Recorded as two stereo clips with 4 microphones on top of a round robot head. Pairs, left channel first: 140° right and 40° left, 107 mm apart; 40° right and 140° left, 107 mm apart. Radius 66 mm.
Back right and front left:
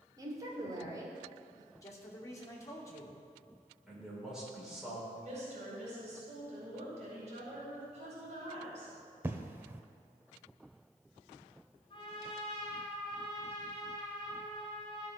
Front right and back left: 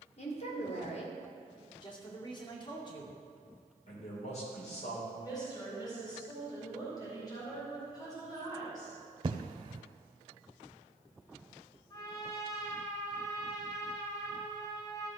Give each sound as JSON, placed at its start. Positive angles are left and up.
{"t": 0.2, "sound": "a woman speaking", "azimuth_deg": -20, "distance_m": 2.5}
{"t": 1.8, "sound": "a man speaking", "azimuth_deg": -85, "distance_m": 2.5}
{"t": 3.9, "sound": "a man speaking", "azimuth_deg": -45, "distance_m": 3.5}
{"t": 5.2, "sound": "a woman speaking", "azimuth_deg": 20, "distance_m": 4.5}
{"t": 9.2, "sound": "an explosion", "azimuth_deg": 105, "distance_m": 0.5}
{"t": 11.9, "sound": "a trumpet", "azimuth_deg": -90, "distance_m": 3.0}